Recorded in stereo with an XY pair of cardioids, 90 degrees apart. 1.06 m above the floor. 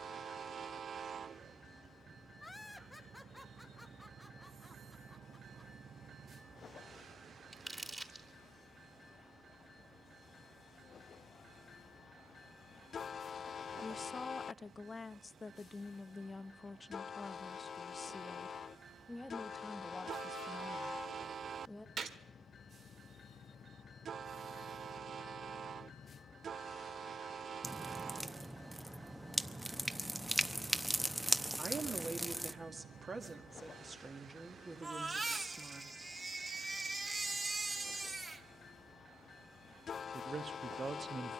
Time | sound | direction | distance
2.4 | laughter | 20° left | 0.8 m
7.5 | crumpling | 15° right | 4.5 m
13.8 | a woman speaking | 30° left | 0.6 m
19.1 | a woman speaking | 10° left | 1.3 m
22.0 | a gunshot | 60° right | 1.5 m
27.6 | dripping | 5° right | 0.8 m
31.6 | a woman speaking | 35° right | 2 m
34.8 | a baby crying | 30° right | 1.9 m
40.1 | a man speaking | 40° right | 1.2 m